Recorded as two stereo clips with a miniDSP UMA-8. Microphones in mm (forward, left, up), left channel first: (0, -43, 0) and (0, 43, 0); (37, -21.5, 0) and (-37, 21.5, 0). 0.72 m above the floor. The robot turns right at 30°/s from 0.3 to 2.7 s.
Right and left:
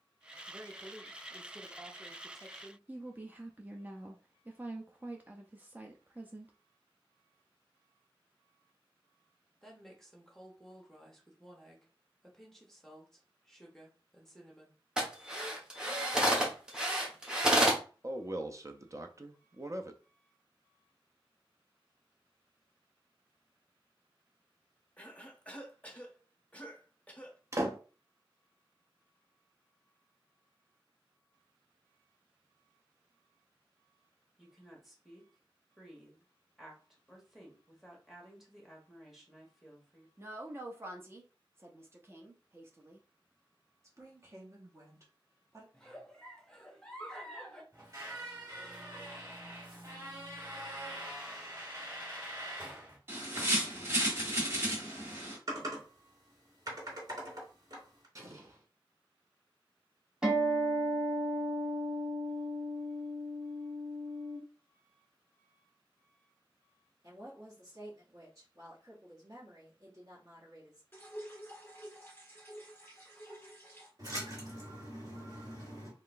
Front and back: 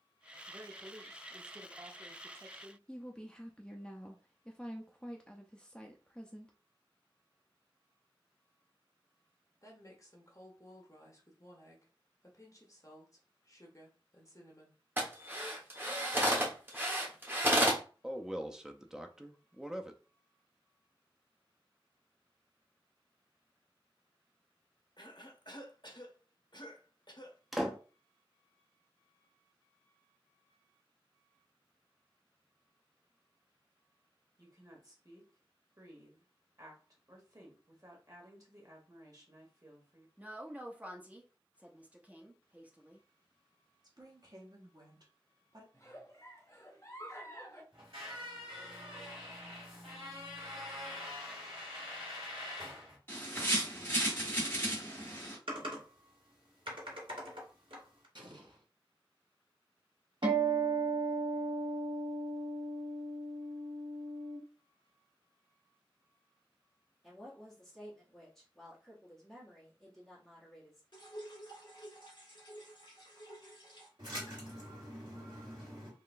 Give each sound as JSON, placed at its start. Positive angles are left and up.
{"t": 0.5, "sound": "a man speaking", "azimuth_deg": 125, "distance_m": 0.6}
{"t": 2.9, "sound": "a woman speaking", "azimuth_deg": 40, "distance_m": 0.5}
{"t": 9.6, "sound": "a woman speaking", "azimuth_deg": -5, "distance_m": 1.1}
{"t": 15.0, "sound": "a drill", "azimuth_deg": 155, "distance_m": 1.2}
{"t": 18.0, "sound": "a man speaking", "azimuth_deg": 70, "distance_m": 0.5}
{"t": 25.0, "sound": "a cough", "azimuth_deg": -20, "distance_m": 0.9}
{"t": 27.5, "sound": "a door slam", "azimuth_deg": 60, "distance_m": 0.7}
{"t": 34.4, "sound": "a woman speaking", "azimuth_deg": 175, "distance_m": 1.4}
{"t": 40.2, "sound": "a woman speaking", "azimuth_deg": 95, "distance_m": 0.8}
{"t": 43.8, "sound": "a woman speaking", "azimuth_deg": 130, "distance_m": 1.3}
{"t": 45.7, "sound": "a giggle", "azimuth_deg": -15, "distance_m": 0.9}
{"t": 47.7, "sound": "a squeak", "azimuth_deg": 135, "distance_m": 1.8}
{"t": 53.1, "sound": "a bird", "azimuth_deg": 30, "distance_m": 2.0}
{"t": 55.5, "sound": "typing on a keyboard", "azimuth_deg": 135, "distance_m": 1.8}
{"t": 58.1, "sound": "an explosion", "azimuth_deg": 135, "distance_m": 1.1}
{"t": 60.2, "sound": "a guitar", "azimuth_deg": 170, "distance_m": 1.4}
{"t": 67.0, "sound": "a woman speaking", "azimuth_deg": 55, "distance_m": 1.5}
{"t": 70.9, "sound": "dripping", "azimuth_deg": -25, "distance_m": 1.8}
{"t": 74.0, "sound": "a splash", "azimuth_deg": 130, "distance_m": 2.0}